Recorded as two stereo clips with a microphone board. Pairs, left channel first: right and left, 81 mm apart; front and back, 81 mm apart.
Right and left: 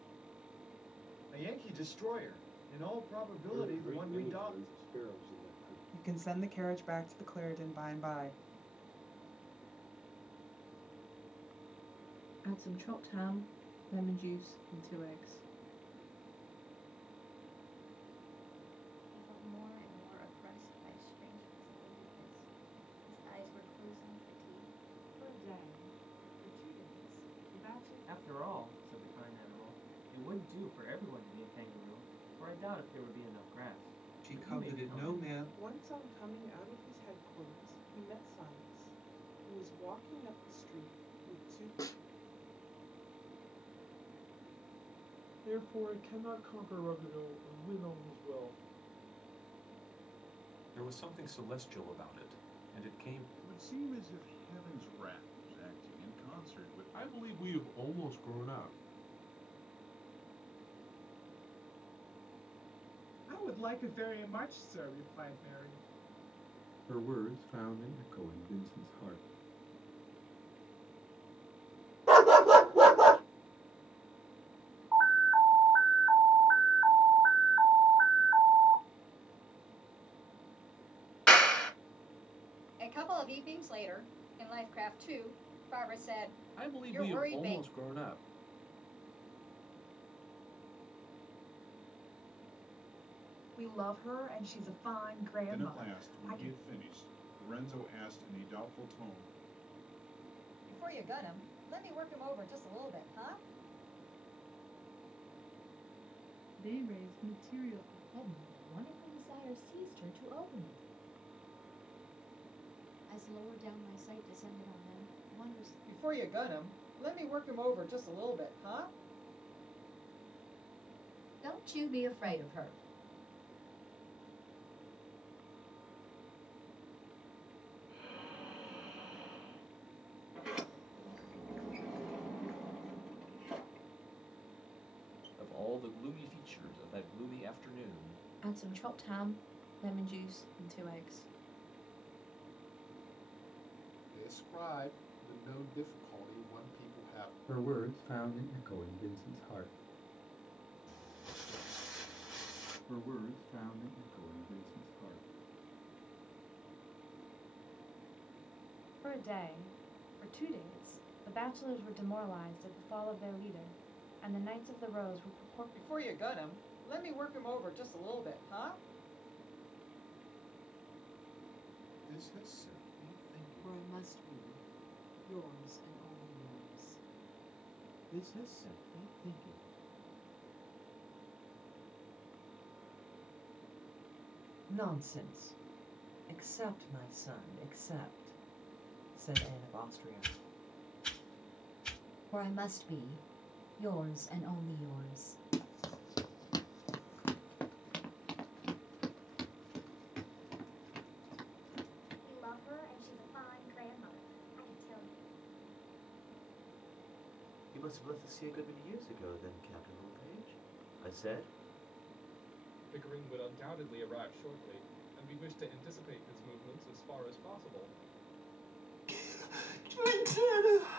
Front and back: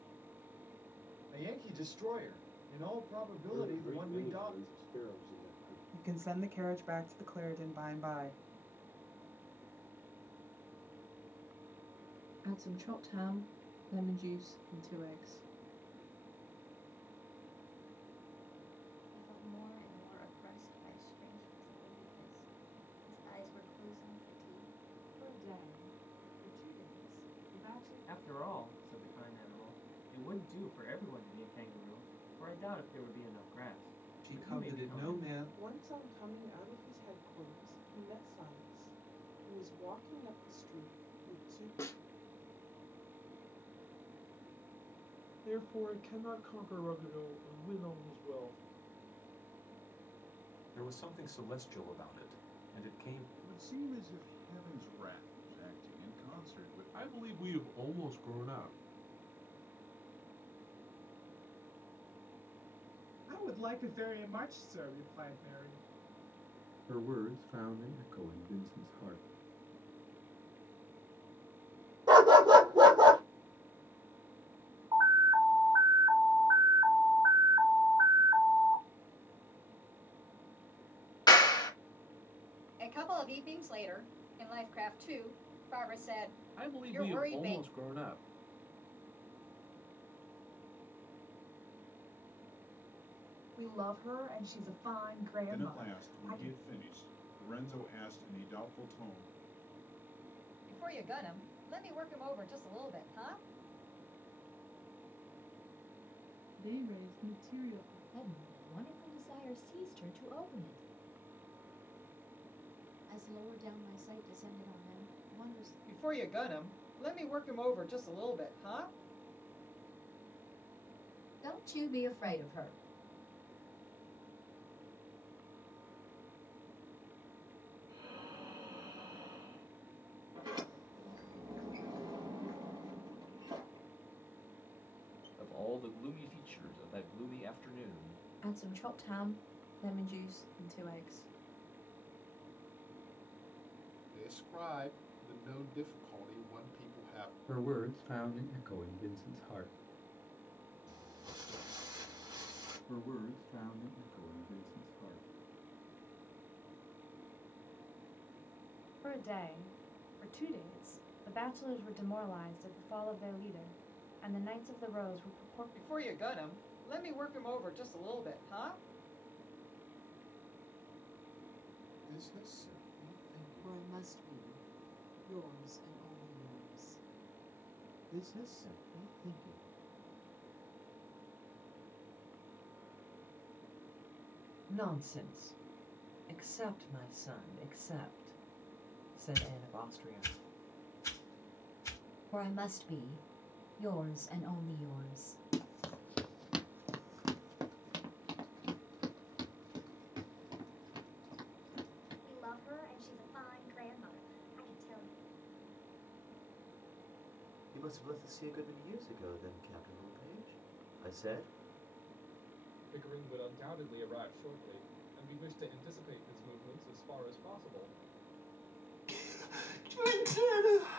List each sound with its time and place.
1.3 s a woman speaking: 175° right, 3 m
3.5 s a man speaking: 10° left, 2 m
5.9 s a woman speaking: straight behind, 1.0 m
12.4 s a woman speaking: 155° right, 3.5 m
19.1 s a woman speaking: 25° left, 3 m
25.2 s a woman speaking: 165° right, 3 m
28.1 s a man speaking: 40° left, 2 m
34.2 s a man speaking: straight behind, 4 m
35.6 s a woman speaking: 170° right, 3.5 m
41.8 s a snare drum: 50° right, 0.8 m
45.5 s a man speaking: 50° left, 1.1 m
50.8 s a man speaking: 5° right, 1.5 m
53.4 s a man speaking: 170° left, 3 m
56.9 s a man speaking: 145° right, 1.8 m
63.3 s a woman speaking: 150° right, 3 m
66.9 s a man speaking: 170° right, 2 m
72.1 s a dog barking: 170° left, 1.8 m
74.9 s an alarm: straight behind, 4 m
81.3 s a clap: 10° right, 2 m
82.8 s a woman speaking: 140° left, 1.5 m
86.6 s a man speaking: 155° right, 1.0 m
93.6 s a woman speaking: 175° right, 3.5 m
95.5 s a man speaking: 15° left, 1.6 m
100.7 s a woman speaking: 120° left, 1.5 m
106.6 s a woman speaking: 170° left, 3.5 m
108.1 s a woman speaking: 60° left, 1.0 m
113.1 s a woman speaking: 165° left, 2.5 m
115.9 s a woman speaking: 65° left, 1.0 m
121.4 s a woman speaking: 20° left, 2 m
127.9 s breathing: 175° left, 3 m
130.3 s a sliding door: 175° left, 3.5 m
135.4 s a man speaking: 5° right, 1.3 m
138.4 s a woman speaking: 15° right, 1.3 m
144.1 s a man speaking: 120° right, 1.1 m
147.5 s a man speaking: 75° right, 1.1 m
150.9 s crumpling: 175° left, 3 m
152.9 s a man speaking: 15° right, 2.5 m
159.0 s a woman speaking: 35° right, 1.1 m
165.7 s a woman speaking: 45° right, 1.3 m
172.1 s a man speaking: straight behind, 4 m
173.6 s a woman speaking: 155° right, 3 m
178.1 s a man speaking: 150° right, 3 m
184.7 s a woman speaking: 130° left, 1.4 m
189.3 s a whoosh: 15° right, 1.0 m
192.3 s a woman speaking: 45° right, 1.6 m
195.5 s running footsteps: 40° right, 0.8 m; by 202.1 s straight behind, 3.5 m
202.2 s a woman speaking: 65° right, 1.5 m
207.7 s a man speaking: 160° right, 3 m
212.9 s a man speaking: 170° right, 4 m
219.1 s a sneeze: 135° left, 1.6 m